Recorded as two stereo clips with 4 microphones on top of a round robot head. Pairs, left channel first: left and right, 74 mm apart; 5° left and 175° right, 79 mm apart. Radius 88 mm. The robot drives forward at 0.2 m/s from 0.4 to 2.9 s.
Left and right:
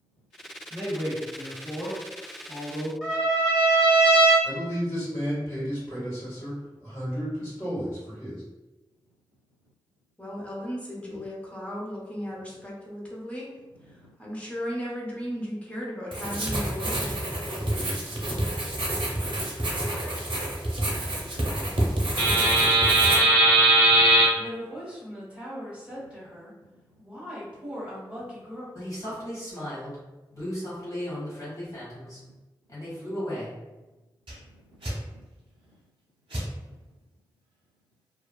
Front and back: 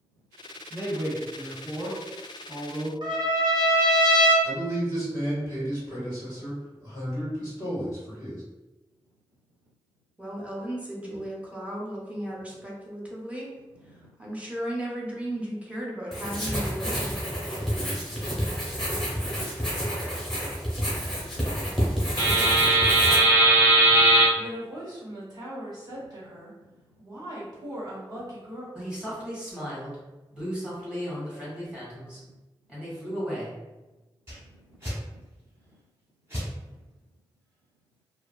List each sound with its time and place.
0.7 s a man speaking: 150° left, 1.9 m; by 2.9 s 155° left, 2 m
3.0 s a trumpet: straight behind, 0.7 m
4.4 s a man speaking: 165° left, 1.8 m
10.2 s a woman speaking: 145° left, 0.7 m
16.1 s writing: 80° right, 0.5 m
22.2 s a buzzer: 165° left, 1.7 m
24.4 s a woman speaking: 160° right, 1.5 m
28.8 s a man speaking: 115° left, 1.7 m
34.3 s a whoosh: 105° right, 0.5 m